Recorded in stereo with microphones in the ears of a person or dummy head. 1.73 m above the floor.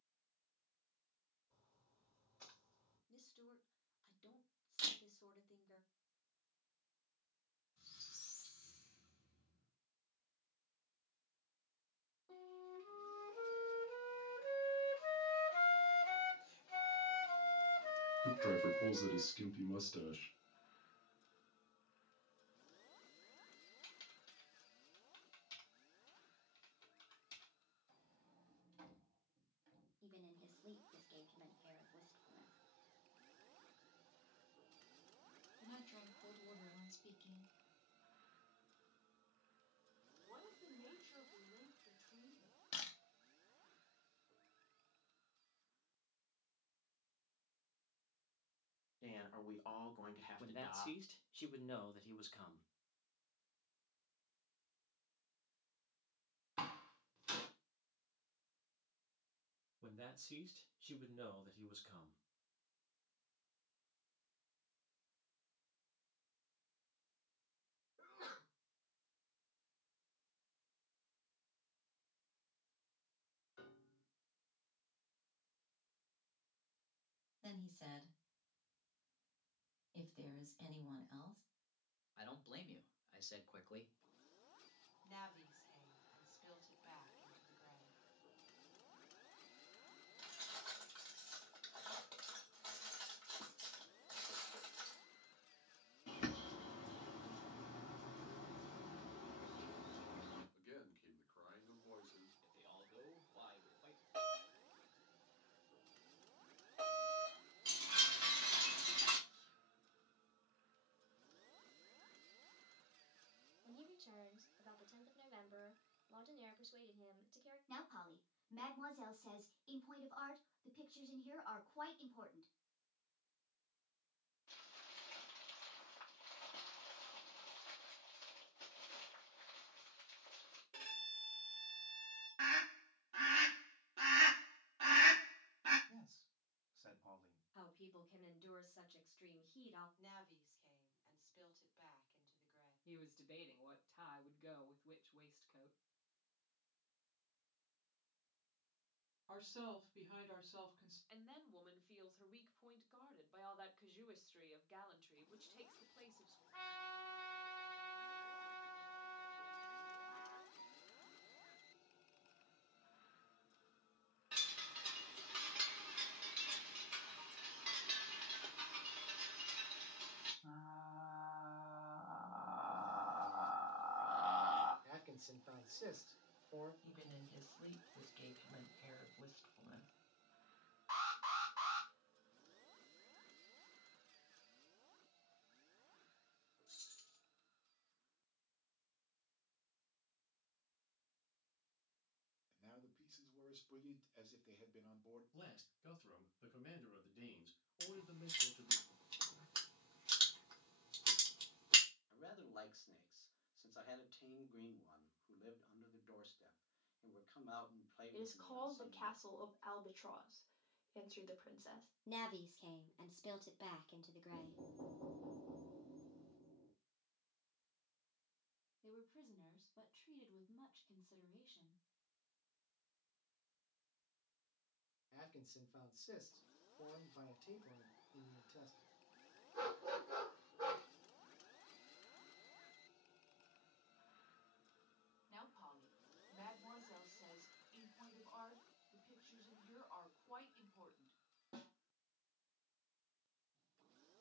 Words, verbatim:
Miss Stewart, I don't see this sort of thing very. Hoopdriver pulls at his skimpy mustache. Even in his sleep, this gave him an air of wistfulness. The night drank cold water when speaking. What is the nature of the link between them? Dan, are we all going to have when to die? When that ceased, she would know that he was come. When that ceased, she would know that he was come. Then he said, "If there is anyone else." "I don't blame you," I said quickly. Nabby's hay and spilt it back into the gray. Again came the crying of voices. If they all go, why, we'll fight. When he returned, about the tenth of November, Laudonnière persuaded him to carry... Now, Polly, Mademoiselle says, in point of art, the pictures in here are quite important. Yes, said Pauline. How people can endure such extreme heat, I'll... Navvies came and spilt it back into the gray. He was debating what tie would go with which waistcoat. Ourself behind ourself cons- And then woman feels her weak point guarded by all that casuistry of gallantry which takes the place of... Atkinson found cyst, for even in his sleep this gave him an air of wistfulness. And now the pieces were as brilliant as if they had been on board. Last, Guthrum, the commander of the Danes, ordered the minstrel to be... I rather like snakes, since I had a tame green one who lived under the doorstep and would come out and play with me. It is called the Castle of Albatross, answered the princess. Navvies came and spilt it back into the gray. They were prisoners, but treated with much consideration. Atkinson found cysts formed by a tapeworm in the intestine. Now, Polly, Mademoiselle says, in point of art, the pictures in here are quite important.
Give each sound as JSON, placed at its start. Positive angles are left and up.
{"t": 1.5, "sound": "a splash", "side_deg": 15, "distance_m": 1.8}
{"t": 3.1, "sound": "a woman speaking", "side_deg": 60, "distance_m": 1.3}
{"t": 4.8, "sound": "a camera shutter", "side_deg": -25, "distance_m": 0.7}
{"t": 7.8, "sound": "a squeak", "side_deg": 55, "distance_m": 1.5}
{"t": 12.3, "sound": "a flute", "side_deg": 25, "distance_m": 1.5}
{"t": 18.2, "sound": "a man speaking", "side_deg": 10, "distance_m": 1.8}
{"t": 23.8, "sound": "typing on a keyboard", "side_deg": 20, "distance_m": 0.9}
{"t": 27.9, "sound": "a sliding door", "side_deg": -50, "distance_m": 0.7}
{"t": 30.0, "sound": "a woman speaking", "side_deg": -10, "distance_m": 0.9}
{"t": 35.6, "sound": "a woman speaking", "side_deg": 35, "distance_m": 0.9}
{"t": 40.2, "sound": "a woman speaking", "side_deg": -20, "distance_m": 1.2}
{"t": 42.7, "sound": "a camera shutter", "side_deg": 40, "distance_m": 0.6}
{"t": 49.0, "sound": "a man speaking", "side_deg": 45, "distance_m": 0.6}
{"t": 50.4, "sound": "a man speaking", "side_deg": 45, "distance_m": 0.5}
{"t": 56.6, "sound": "a door slam", "side_deg": -10, "distance_m": 1.2}
{"t": 59.8, "sound": "a man speaking", "side_deg": -40, "distance_m": 1.5}
{"t": 68.0, "sound": "a sneeze", "side_deg": -25, "distance_m": 1.4}
{"t": 73.6, "sound": "a piano", "side_deg": 60, "distance_m": 1.0}
{"t": 77.4, "sound": "a woman speaking", "side_deg": -5, "distance_m": 1.6}
{"t": 82.2, "sound": "a man speaking", "side_deg": 55, "distance_m": 0.8}
{"t": 85.0, "sound": "a woman speaking", "side_deg": 15, "distance_m": 1.8}
{"t": 90.2, "sound": "keys jangling", "side_deg": -10, "distance_m": 1.3}
{"t": 96.1, "sound": "a bird", "side_deg": 40, "distance_m": 0.7}
{"t": 100.5, "sound": "a man speaking", "side_deg": 85, "distance_m": 1.1}
{"t": 102.4, "sound": "a man speaking", "side_deg": -50, "distance_m": 0.8}
{"t": 104.1, "sound": "a doorbell", "side_deg": -35, "distance_m": 1.1}
{"t": 107.7, "sound": "a chime", "side_deg": -25, "distance_m": 0.7}
{"t": 109.3, "sound": "whispering", "side_deg": -70, "distance_m": 0.5}
{"t": 113.6, "sound": "a woman speaking", "side_deg": -30, "distance_m": 0.7}
{"t": 117.7, "sound": "a woman speaking", "side_deg": -5, "distance_m": 1.7}
{"t": 124.5, "sound": "crumpling", "side_deg": 20, "distance_m": 1.2}
{"t": 130.7, "sound": "a violin", "side_deg": -40, "distance_m": 1.6}
{"t": 132.4, "sound": "a scream", "side_deg": -30, "distance_m": 0.7}
{"t": 135.9, "sound": "a man speaking", "side_deg": -50, "distance_m": 0.8}
{"t": 137.5, "sound": "a woman speaking", "side_deg": 35, "distance_m": 1.0}
{"t": 140.0, "sound": "a woman speaking", "side_deg": 20, "distance_m": 1.6}
{"t": 142.8, "sound": "a man speaking", "side_deg": 50, "distance_m": 1.0}
{"t": 149.3, "sound": "a woman speaking", "side_deg": -35, "distance_m": 1.7}
{"t": 151.1, "sound": "a woman speaking", "side_deg": 0, "distance_m": 0.9}
{"t": 156.5, "sound": "a trumpet", "side_deg": 15, "distance_m": 1.9}
{"t": 160.6, "sound": "a flute", "side_deg": 5, "distance_m": 2.0}
{"t": 164.3, "sound": "a chime", "side_deg": -10, "distance_m": 0.6}
{"t": 170.4, "sound": "frying", "side_deg": -5, "distance_m": 1.3}
{"t": 174.8, "sound": "a man speaking", "side_deg": -15, "distance_m": 1.4}
{"t": 176.8, "sound": "a woman speaking", "side_deg": 15, "distance_m": 1.8}
{"t": 180.9, "sound": "an alarm", "side_deg": -15, "distance_m": 1.1}
{"t": 186.7, "sound": "keys jangling", "side_deg": 10, "distance_m": 1.2}
{"t": 192.5, "sound": "a man speaking", "side_deg": -10, "distance_m": 0.9}
{"t": 195.3, "sound": "a man speaking", "side_deg": 40, "distance_m": 1.3}
{"t": 197.8, "sound": "crushing", "side_deg": -25, "distance_m": 0.7}
{"t": 202.1, "sound": "a man speaking", "side_deg": 65, "distance_m": 1.0}
{"t": 208.1, "sound": "a woman speaking", "side_deg": 20, "distance_m": 1.0}
{"t": 212.1, "sound": "a woman speaking", "side_deg": 25, "distance_m": 0.5}
{"t": 214.3, "sound": "knocking", "side_deg": 10, "distance_m": 1.8}
{"t": 218.8, "sound": "a woman speaking", "side_deg": 15, "distance_m": 1.2}
{"t": 225.1, "sound": "a man speaking", "side_deg": 55, "distance_m": 1.0}
{"t": 229.5, "sound": "a dog barking", "side_deg": -15, "distance_m": 1.7}
{"t": 235.3, "sound": "a woman speaking", "side_deg": 15, "distance_m": 1.9}
{"t": 241.5, "sound": "a snare drum", "side_deg": -20, "distance_m": 0.7}